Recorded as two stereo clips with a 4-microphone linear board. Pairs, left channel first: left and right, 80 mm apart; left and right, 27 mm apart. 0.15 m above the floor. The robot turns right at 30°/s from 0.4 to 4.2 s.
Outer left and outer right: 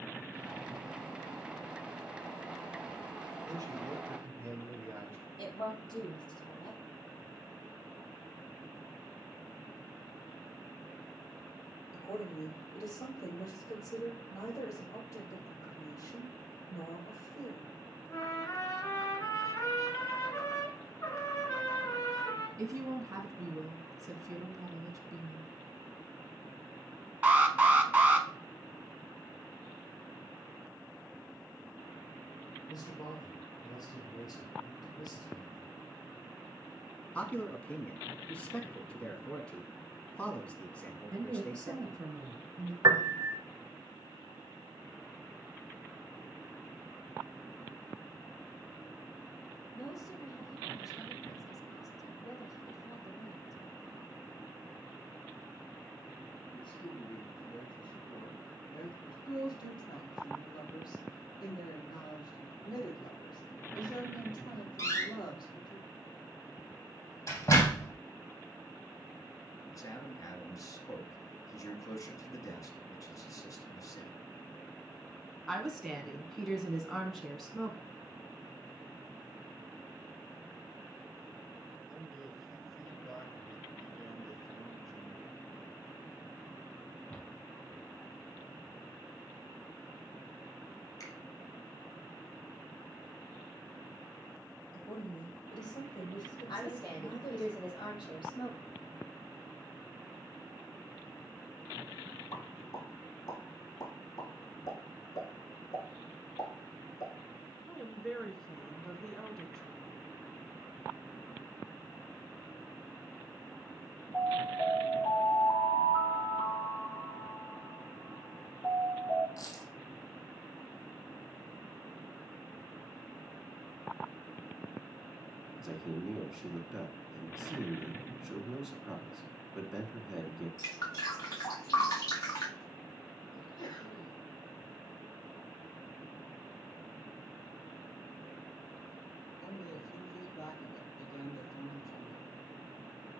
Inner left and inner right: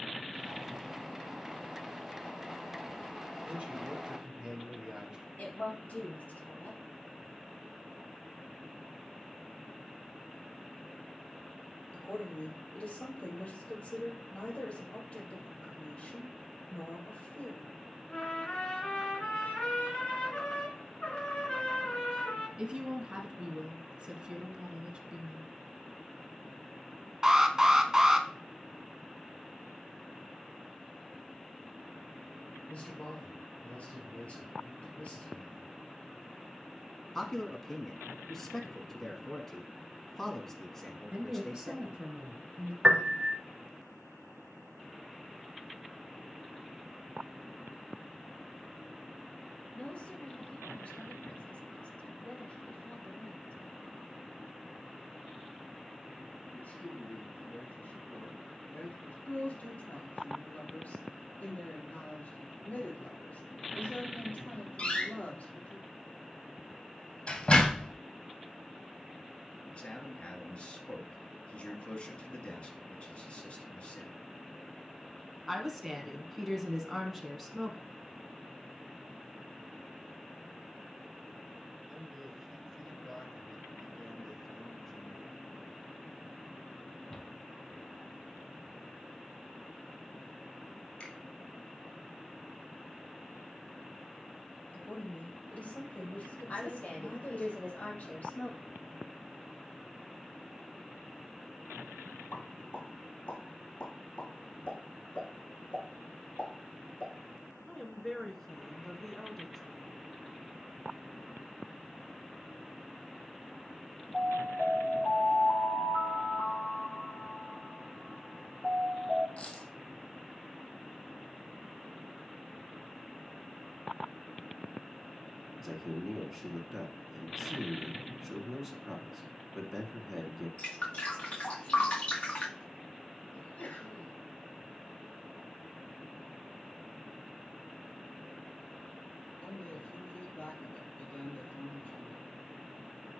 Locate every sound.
3.5 s a man speaking: 50° right (ahead or behind), 1.8 m; by 5.3 s 30° right (ahead or behind), 1.8 m
5.4 s a woman speaking: 65° left (ahead or behind), 3.5 m
11.9 s a woman speaking: 50° left (ahead or behind), 4 m
18.1 s a trumpet: 40° left (ahead or behind), 2 m
22.6 s a woman speaking: 45° right (ahead or behind), 1.8 m
27.2 s an alarm: 20° right (ahead or behind), 1.1 m
32.7 s a man speaking: 55° left (ahead or behind), 2.5 m
37.1 s a man speaking: 15° left (ahead or behind), 1.0 m
41.1 s a woman speaking: 35° right (ahead or behind), 1.8 m
42.8 s a piano: 55° right (ahead or behind), 0.8 m
49.7 s a woman speaking: 45° left (ahead or behind), 1.8 m
56.5 s a man speaking: 75° left (ahead or behind), 5.5 m
59.2 s a woman speaking: 60° left (ahead or behind), 4 m
64.8 s a door slam: 40° left (ahead or behind), 3 m
69.7 s a man speaking: 45° left (ahead or behind), 1.9 m
75.5 s a woman speaking: 5° left (ahead or behind), 1.2 m
81.9 s a man speaking: centre (ahead or behind), 2 m
87.1 s footsteps: 15° left (ahead or behind), 1.2 m; by 90.2 s 65° left (ahead or behind), 4 m
91.0 s a finger snap: 50° left (ahead or behind), 3 m
94.7 s a woman speaking: 60° left (ahead or behind), 4.5 m
96.5 s a woman speaking: 70° left (ahead or behind), 5 m
102.3 s a pop: 50° left (ahead or behind), 4.5 m
107.7 s a woman speaking: 5° left (ahead or behind), 1.5 m
114.1 s an alarm: 65° left (ahead or behind), 4 m
119.4 s a dropped coin: 50° left (ahead or behind), 1.7 m
125.6 s a man speaking: 5° right (ahead or behind), 1.4 m
130.6 s dripping: 55° left (ahead or behind), 3 m
133.3 s a sneeze: 65° left (ahead or behind), 3 m
139.4 s a man speaking: 50° left (ahead or behind), 3 m